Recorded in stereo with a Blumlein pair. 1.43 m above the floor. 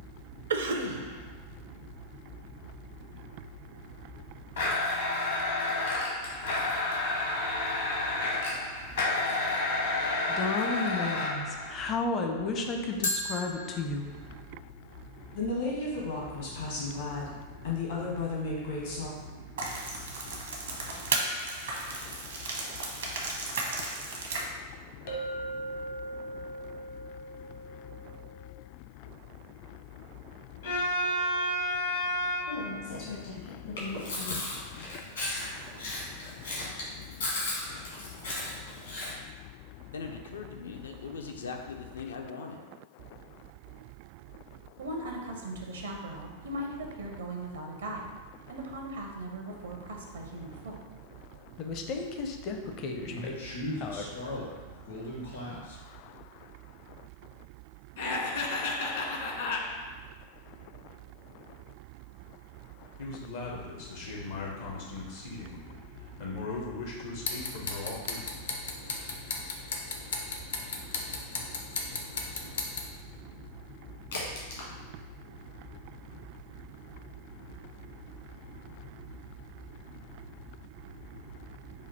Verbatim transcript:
Darling Mortons, how I wish I could describe it to you. Then the Lady of the Rock was passing glad, and the other brother made great sorrow. Then it occurred to me that it was exactly the thing I wanted. For one unaccustomed to the chaparral, he might have appeared going without a guide, and upon a path never before crossed by human foot. The mistake his deprecators made, however. Scarlet, golden clasp. He was glad of this, as she admired Constantine exceedingly, and moreover wished to escape from her always.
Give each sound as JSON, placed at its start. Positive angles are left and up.
{"t": 0.5, "sound": "a cough", "azimuth_deg": -65, "distance_m": 0.6}
{"t": 4.6, "sound": "a blender", "azimuth_deg": 65, "distance_m": 1.2}
{"t": 10.3, "sound": "a woman speaking", "azimuth_deg": 30, "distance_m": 0.6}
{"t": 13.0, "sound": "a bell", "azimuth_deg": 70, "distance_m": 1.3}
{"t": 15.3, "sound": "a woman speaking", "azimuth_deg": 65, "distance_m": 1.3}
{"t": 19.6, "sound": "frying", "azimuth_deg": -65, "distance_m": 0.8}
{"t": 25.1, "sound": "a clink", "azimuth_deg": 50, "distance_m": 0.8}
{"t": 30.6, "sound": "a violin", "azimuth_deg": 65, "distance_m": 1.2}
{"t": 32.5, "sound": "a woman speaking", "azimuth_deg": 65, "distance_m": 1.1}
{"t": 33.8, "sound": "chewing", "azimuth_deg": 70, "distance_m": 1.6}
{"t": 39.9, "sound": "a man speaking", "azimuth_deg": 65, "distance_m": 0.5}
{"t": 44.8, "sound": "a woman speaking", "azimuth_deg": -70, "distance_m": 0.7}
{"t": 51.6, "sound": "a man speaking", "azimuth_deg": 35, "distance_m": 0.6}
{"t": 53.1, "sound": "a man speaking", "azimuth_deg": 65, "distance_m": 1.7}
{"t": 58.0, "sound": "laughter", "azimuth_deg": 55, "distance_m": 1.2}
{"t": 63.0, "sound": "a man speaking", "azimuth_deg": 65, "distance_m": 0.7}
{"t": 67.3, "sound": "ticking", "azimuth_deg": 65, "distance_m": 0.6}
{"t": 74.1, "sound": "a crack", "azimuth_deg": 65, "distance_m": 1.4}